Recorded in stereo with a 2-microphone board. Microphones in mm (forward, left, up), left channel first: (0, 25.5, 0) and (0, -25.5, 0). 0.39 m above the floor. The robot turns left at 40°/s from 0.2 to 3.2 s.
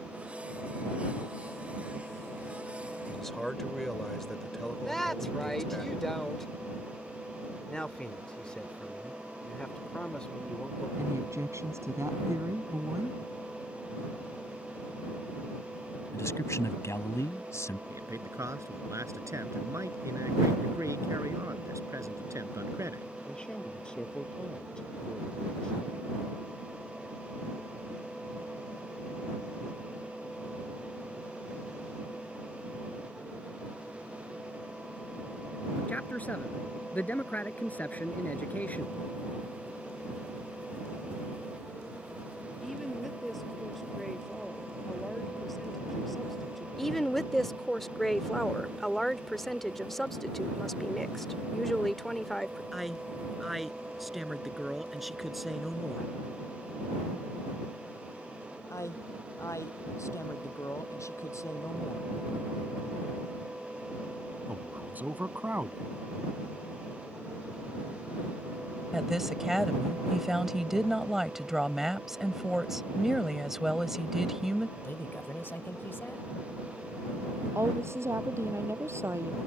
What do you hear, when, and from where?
3.1 s a man speaking: centre (ahead or behind); by 5.8 s 5° left (ahead or behind)
4.8 s a woman speaking: 5° left (ahead or behind)
7.7 s a man speaking: 15° left (ahead or behind)
11.0 s a woman speaking: 70° right (ahead or behind)
16.1 s a man speaking: 70° left (ahead or behind)
17.9 s a man speaking: 80° right
23.2 s a man speaking: 15° left (ahead or behind)
35.9 s a man speaking: 30° left (ahead or behind)
42.6 s a woman speaking: 5° left (ahead or behind)
46.8 s a woman speaking: centre (ahead or behind)
52.7 s a man speaking: 5° right (ahead or behind)
58.7 s a man speaking: 75° left (ahead or behind)
64.5 s a man speaking: 35° right (ahead or behind)
68.9 s a woman speaking: 5° right (ahead or behind)
74.8 s a woman speaking: 45° left (ahead or behind)
77.5 s a woman speaking: 60° right (ahead or behind)